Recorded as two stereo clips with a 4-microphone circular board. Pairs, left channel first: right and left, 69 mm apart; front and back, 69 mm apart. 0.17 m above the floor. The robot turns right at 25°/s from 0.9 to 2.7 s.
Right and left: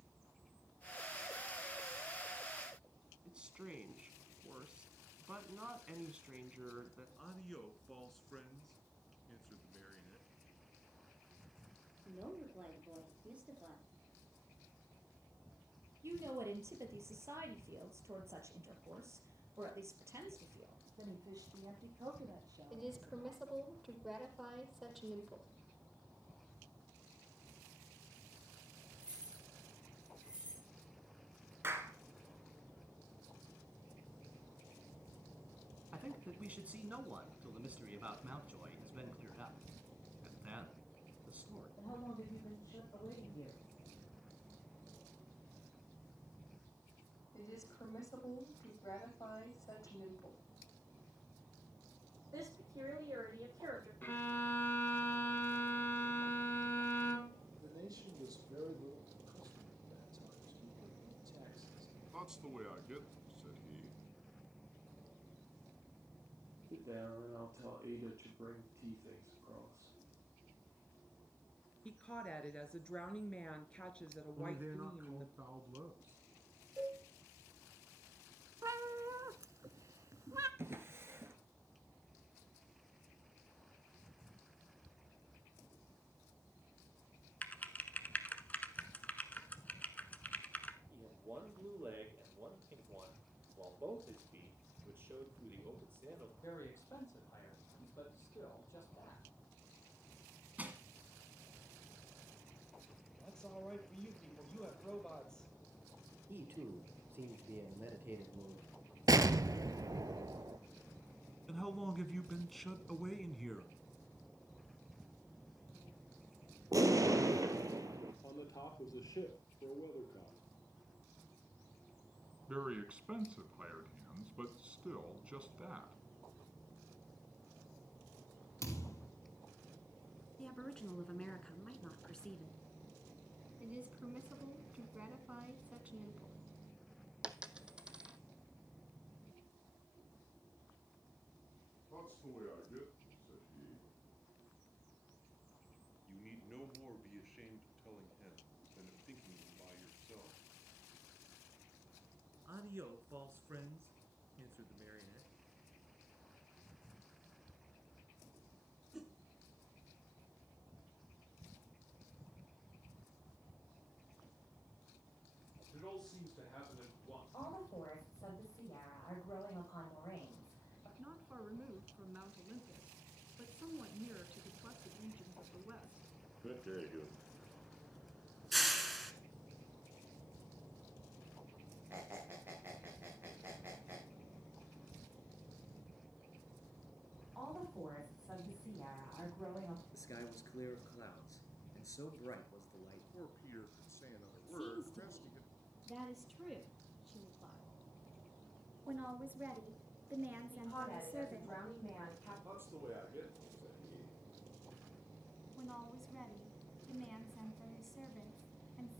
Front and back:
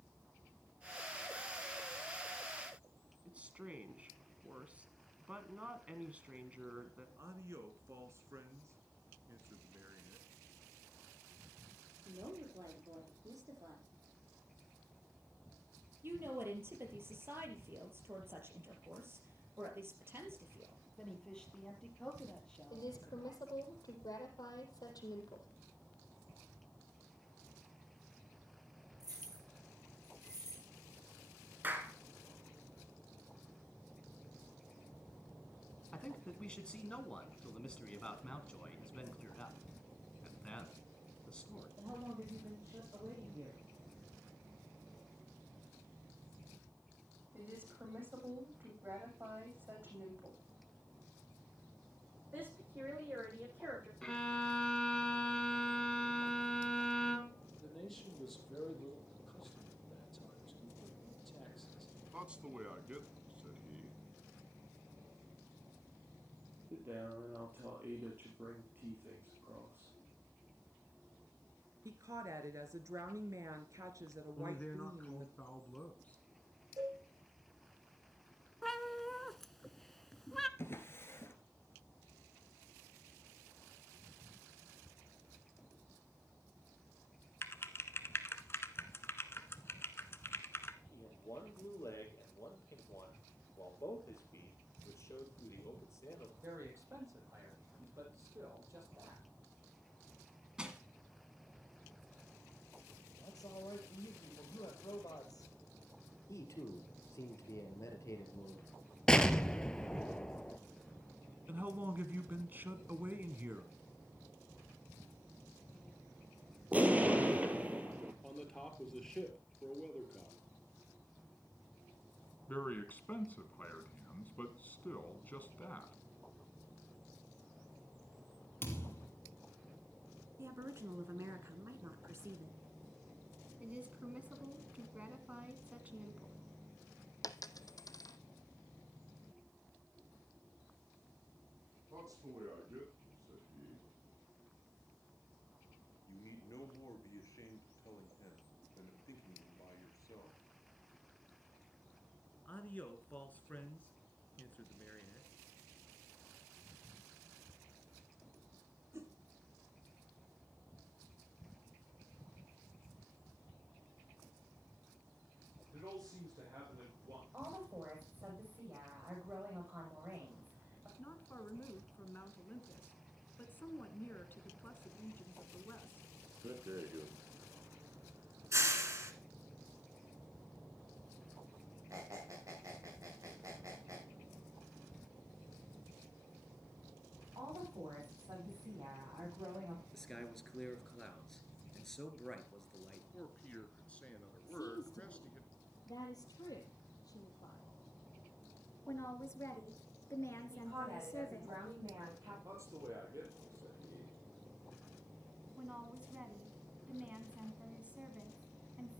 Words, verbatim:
It's strange, of course, but not any stranger than... Audio, false friends, answered the marionette. No, replied the boy, mystified. You know what antipathy society feels toward such intercourse, or at least pretends to feel. Then he fished the empty coconut shell. It is permissible to gratify such an impulse. I think that we should see no one till the mystery about Mountjoy has been cleared up. And then, the story. How long have you been shut away here? It is permissible to gratify such an impulse. This peculiarity of character. The nation was very little accustomed at that time to paying taxes. That's the way I get them, said he. Sit down and I'll tell Ada to bring tea things across. He caught at it as a drowning man catches at a white gleam. They're not called foul blows. He had one blue leg and one pink one, while both his feet, which showed through the open sandal, very expensive iron, but still just that. That's all right for you people. You have robots. He, too, seemed to be in a meditative mood. And how long have you been shut away in here? On the top of the ship for a weathercock. Very expensive hired hands, but still just that. The aboriginal of America might not perceive it. It is permissible to gratify such an impulse. That's the way I get, said he. You need no more be ashamed of telling him than of thinking him by yourself. Adio, false friends, answered the marionette. It all seems to happen at once. All the forests of the Sierra are growing upon moraines. Not far removed from Mount Olympus, but somewhat nearer to the placid regions of the west. Good, very good. All the forests of the Sierra are growing up. The sky was clear of clouds, and so bright was the light. Poor Peter could say another word, resting it. That is true, she replied. When all was ready, the man sent for the servant. That's the way I get it, said he. When all was ready, the man sent for his servant, and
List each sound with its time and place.
3.2 s a woman speaking: 140° left, 1.3 m
7.2 s a man speaking: 175° right, 1.9 m
12.1 s a woman speaking: 160° left, 4 m
16.0 s a woman speaking: 130° left, 3 m
21.0 s a woman speaking: 75° left, 4 m
22.7 s a woman speaking: 5° left, 4.5 m
29.0 s keys jangling: 165° left, 9.5 m
31.6 s a clap: 130° left, 1.7 m
35.9 s a man speaking: 55° left, 1.3 m
41.8 s a man speaking: 130° right, 4.5 m
47.3 s a woman speaking: 125° right, 9 m
52.3 s a woman speaking: 120° left, 7 m
54.0 s a violin: 70° right, 1.6 m
57.6 s a man speaking: 85° left, 4.5 m
62.1 s a man speaking: 150° left, 1.0 m
66.7 s a man speaking: 125° left, 3.5 m
71.8 s a woman speaking: 160° right, 2 m
74.4 s a man speaking: 55° left, 1.4 m
76.8 s a cowbell: 175° left, 9 m
78.6 s a cat meowing: 85° left, 0.6 m
80.6 s a drawer: 45° left, 1.7 m
87.4 s typing on a keyboard: 35° right, 0.9 m
90.9 s a man speaking: 40° left, 4.5 m
96.4 s a man speaking: 140° right, 6 m
100.6 s crushing: 120° left, 1.7 m
103.2 s a man speaking: 10° right, 3.5 m
106.3 s a man speaking: 35° left, 4 m
109.1 s an explosion: 75° left, 0.7 m
111.5 s a man speaking: 175° right, 1.2 m
116.7 s an explosion: 115° left, 1.3 m
118.2 s a man speaking: 85° right, 3 m
122.5 s a man speaking: 35° left, 1.5 m
128.6 s a thud: 55° right, 2.5 m
130.4 s a woman speaking: 165° right, 1.7 m
133.6 s a woman speaking: 135° left, 1.8 m
137.2 s a dropped coin: 15° left, 0.7 m
141.9 s a man speaking: 150° right, 8.5 m
146.1 s a man speaking: 5° left, 3 m
152.4 s a man speaking: 55° left, 1.8 m
158.9 s a whoosh: 170° left, 1.7 m
165.7 s a man speaking: 175° right, 6.5 m
167.3 s a woman speaking: 120° right, 7 m
171.0 s a woman speaking: 35° left, 1.6 m
176.4 s a rattle: straight behind, 1.6 m
181.9 s a squeak: 145° left, 5 m
187.3 s a woman speaking: 175° left, 8.5 m
189.9 s a man speaking: 85° right, 2 m
193.1 s a man speaking: 65° right, 1.7 m
194.5 s a woman speaking: straight ahead, 3.5 m
198.9 s a woman speaking: 35° left, 2.5 m
200.5 s a woman speaking: 165° right, 8 m
202.4 s a man speaking: 140° left, 5 m
205.6 s a woman speaking: 170° right, 1.6 m